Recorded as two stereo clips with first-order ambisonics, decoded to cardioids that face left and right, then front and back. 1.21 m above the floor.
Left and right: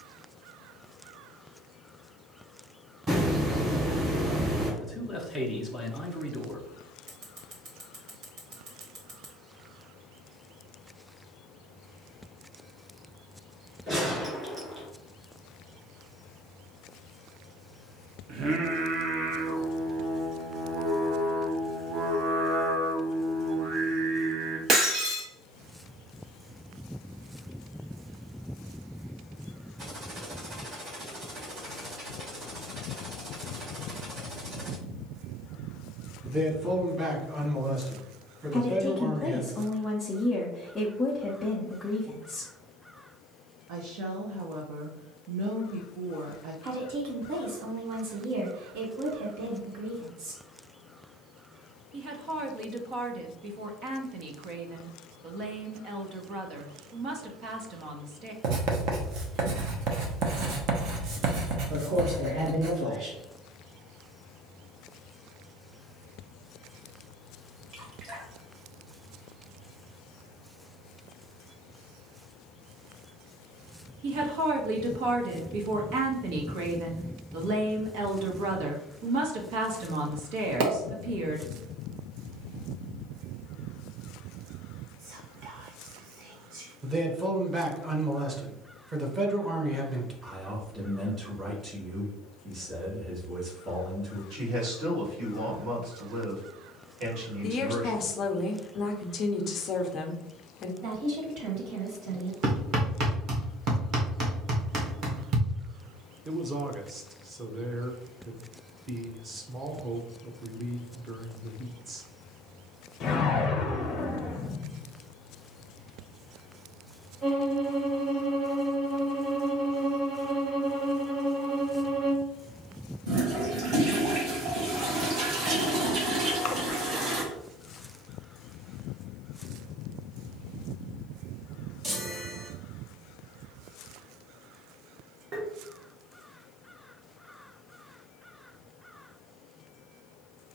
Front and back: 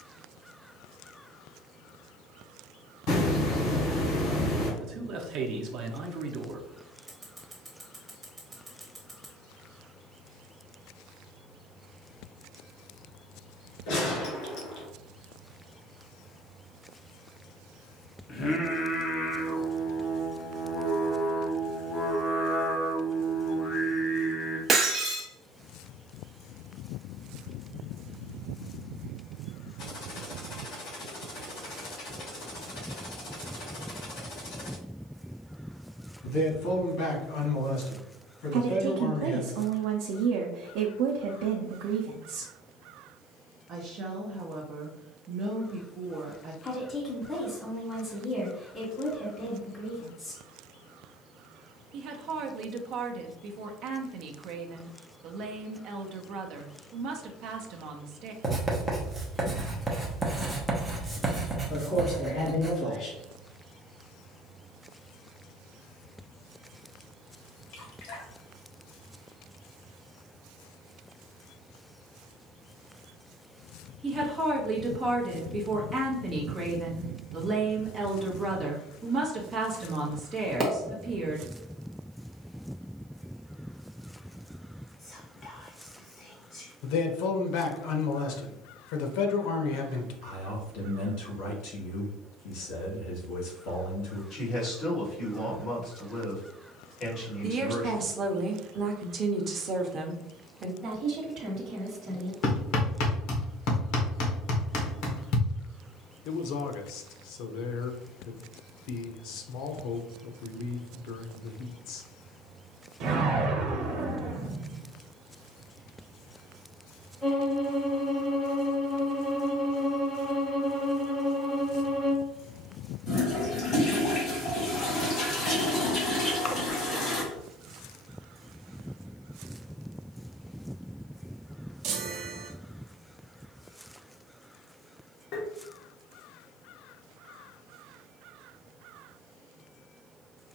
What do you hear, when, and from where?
3.1 s a hiss: 25° right, 1.9 m
4.8 s a man speaking: 175° right, 0.8 m
7.1 s scissors: 95° right, 1.6 m
13.9 s a gunshot: 15° right, 2 m
18.3 s singing: 60° right, 0.7 m
24.7 s breaking glass: 120° right, 1.3 m
29.8 s typing on a keyboard: 45° right, 2.5 m
36.2 s a man speaking: 25° right, 1.9 m
38.5 s a woman speaking: 175° left, 0.5 m
43.7 s a woman speaking: 120° right, 0.8 m
46.6 s a woman speaking: 85° right, 1.5 m
51.9 s a woman speaking: 140° right, 0.7 m
58.4 s writing: 100° right, 0.9 m
61.7 s a man speaking: 65° right, 1.5 m
67.7 s dripping: 35° right, 1.4 m
74.0 s a woman speaking: 110° right, 1.1 m
80.6 s a pop: 105° right, 1.0 m
85.0 s whispering: 60° right, 0.5 m
86.8 s a man speaking: 20° right, 0.9 m
90.2 s a man speaking: 20° right, 2 m
94.3 s a man speaking: 65° right, 2 m
97.4 s a woman speaking: 135° left, 0.6 m
100.8 s a woman speaking: 120° right, 1.5 m
102.4 s hammering: 35° right, 1.1 m
106.2 s a man speaking: 25° right, 0.7 m
113.0 s a whoosh: 145° left, 0.8 m
117.2 s a violin: 85° right, 1.0 m
123.1 s a toilet flushing: 55° right, 1.8 m
126.5 s a splash: 55° left, 0.5 m
131.8 s a chime: 165° right, 0.7 m
135.3 s tapping: 50° right, 1.3 m